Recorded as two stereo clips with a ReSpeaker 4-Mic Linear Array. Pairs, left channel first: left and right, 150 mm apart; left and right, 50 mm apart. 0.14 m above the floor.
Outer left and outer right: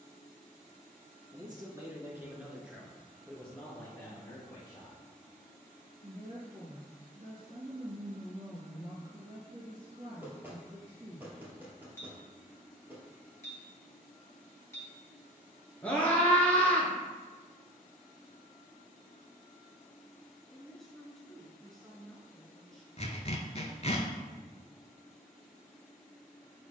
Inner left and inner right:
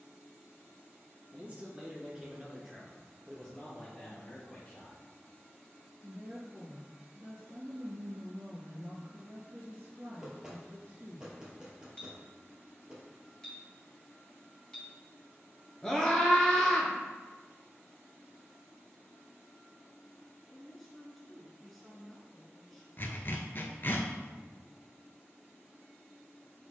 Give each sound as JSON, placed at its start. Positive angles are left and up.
{"t": 1.3, "sound": "a man speaking", "side_deg": -30, "distance_m": 2.0}
{"t": 6.0, "sound": "a woman speaking", "side_deg": -30, "distance_m": 2.5}
{"t": 10.2, "sound": "knocking", "side_deg": -15, "distance_m": 2.0}
{"t": 12.0, "sound": "a clink", "side_deg": 15, "distance_m": 1.5}
{"t": 15.8, "sound": "a scream", "side_deg": 10, "distance_m": 2.0}
{"t": 20.5, "sound": "a woman speaking", "side_deg": 0, "distance_m": 1.8}
{"t": 23.0, "sound": "a zipper", "side_deg": 45, "distance_m": 0.8}